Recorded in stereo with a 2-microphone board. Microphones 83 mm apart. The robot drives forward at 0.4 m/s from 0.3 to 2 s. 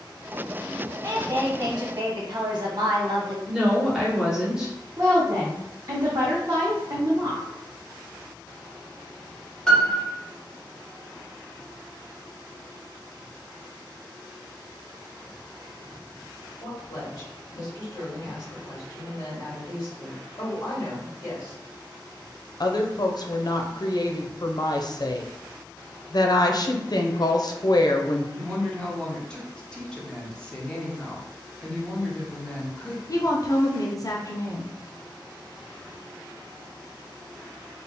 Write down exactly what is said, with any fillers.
Anything to fade the colors of my lovely... No, I wasn't. Well then, I'm the butterflies and the moth. What pledge? Mister Sterling asked the question, and then added hastily, oh, I know, yes. Other folks were not created for my sake, that I should think all square when... He wondered how long it took to teach a man to sing anyhow, and he wondered if a man could... You walked home with me this afternoon.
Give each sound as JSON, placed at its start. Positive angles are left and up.
{"t": 1.0, "sound": "a woman speaking", "side_deg": -45, "distance_m": 1.2}
{"t": 3.5, "sound": "a woman speaking", "side_deg": -5, "distance_m": 1.4}
{"t": 5.0, "sound": "a woman speaking", "side_deg": -55, "distance_m": 0.9}
{"t": 9.7, "sound": "a piano", "side_deg": 10, "distance_m": 1.0}
{"t": 16.6, "sound": "a woman speaking", "side_deg": 40, "distance_m": 2.0}
{"t": 22.6, "sound": "a woman speaking", "side_deg": 50, "distance_m": 0.6}
{"t": 28.4, "sound": "a woman speaking", "side_deg": 10, "distance_m": 0.8}
{"t": 33.1, "sound": "a woman speaking", "side_deg": 45, "distance_m": 0.6}